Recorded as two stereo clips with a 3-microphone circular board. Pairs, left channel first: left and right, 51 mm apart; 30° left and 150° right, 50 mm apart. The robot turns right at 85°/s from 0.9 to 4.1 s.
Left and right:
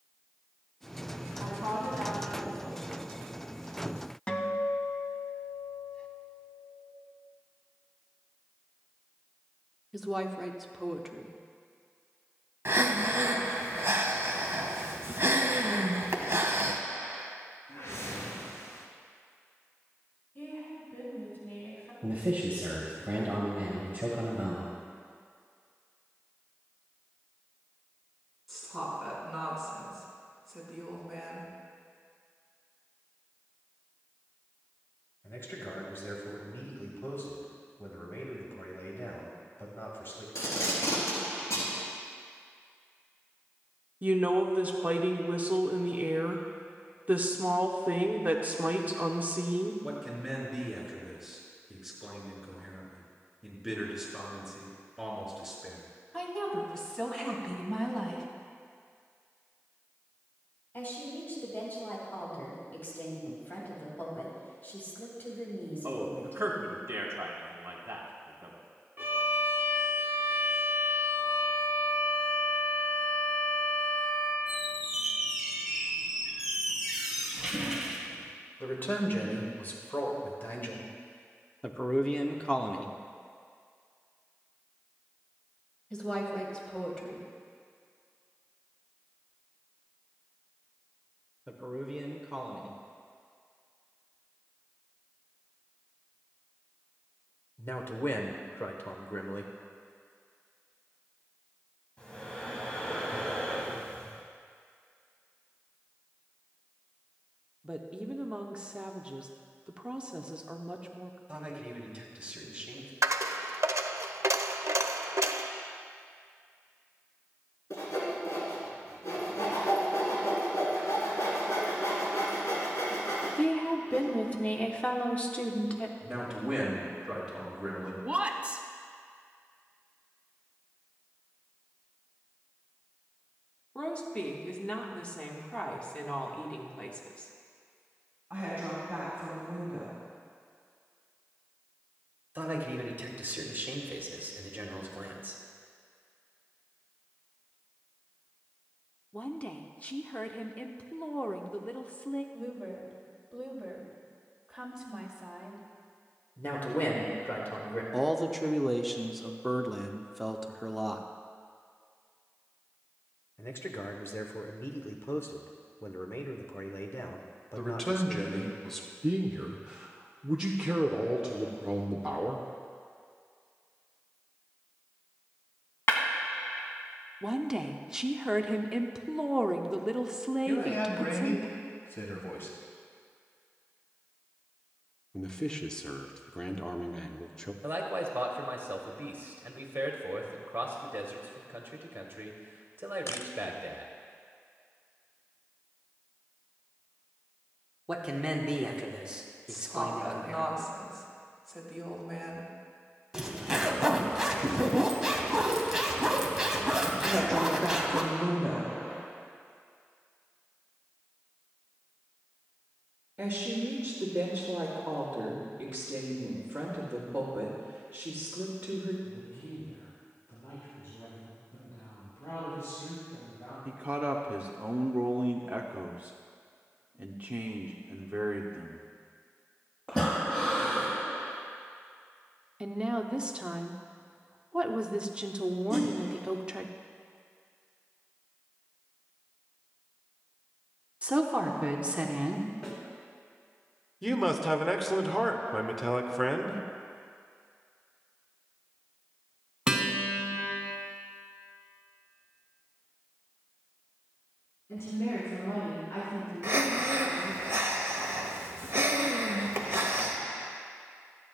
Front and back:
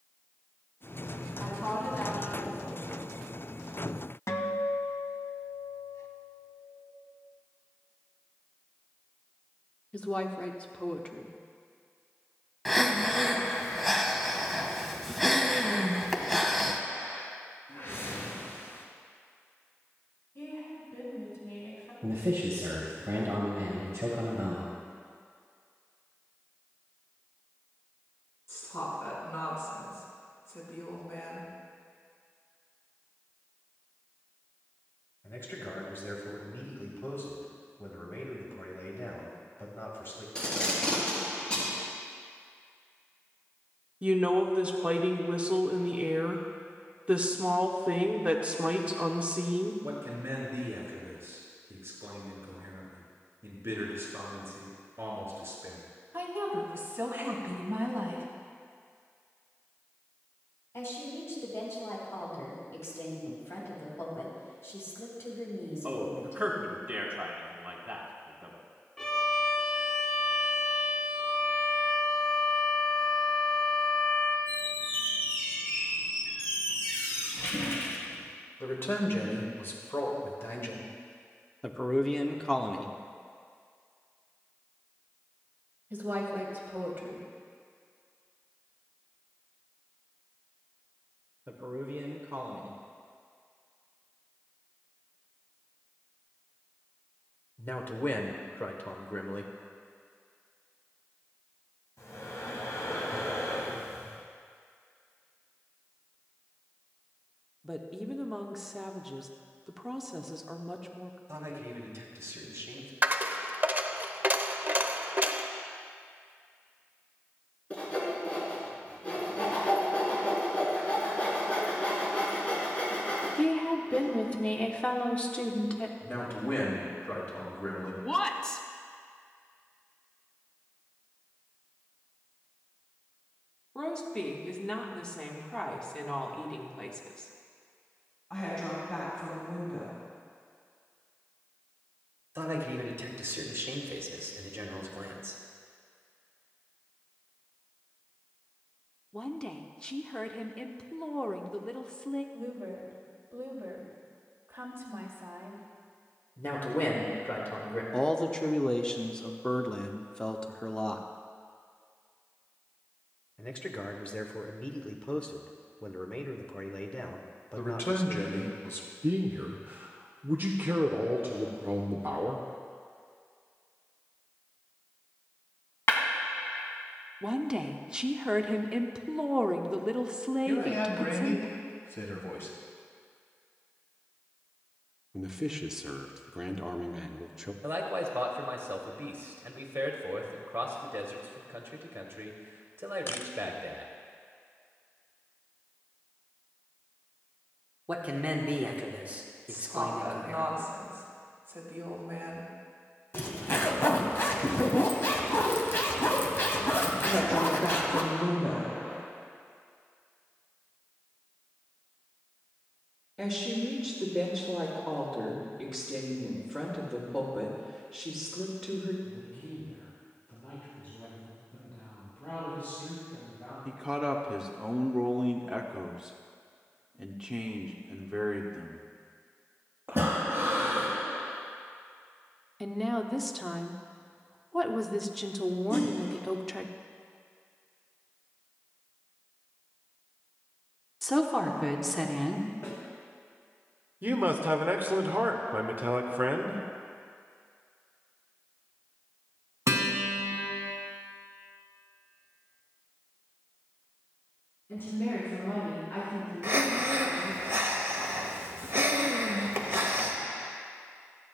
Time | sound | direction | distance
1.4 | a woman speaking | 100° right | 4.5 m
4.3 | a guitar | 25° left | 0.9 m
9.9 | a woman speaking | 10° right | 0.8 m
12.7 | breathing | 60° right | 1.0 m
17.7 | a whoosh | 65° left | 1.7 m
20.4 | a woman speaking | 40° left | 5 m
22.0 | a man speaking | 140° right | 2.0 m
28.5 | a woman speaking | straight ahead | 4.5 m
35.2 | a man speaking | 60° left | 3 m
40.4 | tape being pulled | 100° left | 4.5 m
44.0 | a woman speaking | 110° right | 0.9 m
49.8 | a man speaking | 175° right | 5 m
56.1 | a woman speaking | 170° left | 3 m
60.7 | a woman speaking | 45° left | 3.5 m
65.8 | a man speaking | 100° right | 1.8 m
69.0 | a violin | 45° right | 2 m
74.5 | a squeak | 10° right | 1.9 m
78.6 | a man speaking | 50° left | 2 m
81.6 | a man speaking | 80° left | 0.8 m
85.9 | a woman speaking | 165° left | 3 m
91.5 | a man speaking | 165° right | 1.2 m
97.6 | a man speaking | 65° left | 1.2 m
102.0 | breathing | 25° left | 1.7 m
107.6 | a woman speaking | 75° right | 0.9 m
111.3 | a man speaking | 155° right | 2 m
113.0 | a dropped coin | 100° right | 0.5 m
117.7 | sawing | 90° left | 4 m
123.4 | a woman speaking | 65° left | 1.0 m
126.0 | a man speaking | 10° right | 4.5 m
128.0 | a woman speaking | 40° right | 0.9 m
133.8 | a woman speaking | 75° left | 1.3 m
138.3 | a woman speaking | 35° right | 3 m
142.3 | a man speaking | 135° right | 1.7 m
149.1 | a woman speaking | 80° left | 0.8 m
152.3 | a woman speaking | 165° right | 2.5 m
156.4 | a man speaking | 55° left | 1.8 m
157.9 | a man speaking | 5° right | 0.7 m
163.4 | a man speaking | 90° left | 1.0 m
167.6 | a man speaking | 10° left | 1.9 m
169.0 | a man speaking | 155° right | 1.1 m
175.9 | breaking glass | 60° left | 2.5 m
177.2 | a woman speaking | 135° right | 0.7 m
180.5 | a man speaking | 55° left | 2.5 m
185.1 | a man speaking | 145° left | 0.8 m
187.6 | a man speaking | 125° right | 1.6 m
193.1 | a camera shutter | 65° left | 0.5 m
197.9 | a man speaking | 140° right | 1.2 m
199.5 | a woman speaking | straight behind | 2.5 m
203.1 | a zipper | 10° right | 1.3 m
207.0 | a woman speaking | 10° left | 1.7 m
213.2 | a woman speaking | 45° right | 1.9 m
219.0 | a man speaking | 80° left | 3.5 m
223.7 | a man speaking | 85° right | 0.8 m
229.9 | breathing | 165° left | 5 m
232.6 | a woman speaking | 60° right | 0.8 m
235.7 | a whoosh | 5° right | 4.5 m
241.0 | a woman speaking | 65° right | 1.0 m
242.6 | a snare drum | 5° left | 3.5 m
244.0 | a man speaking | straight behind | 1.0 m
249.7 | a guitar | 165° right | 3 m
254.7 | a woman speaking | 70° left | 4.5 m
256.4 | breathing | 120° right | 1.1 m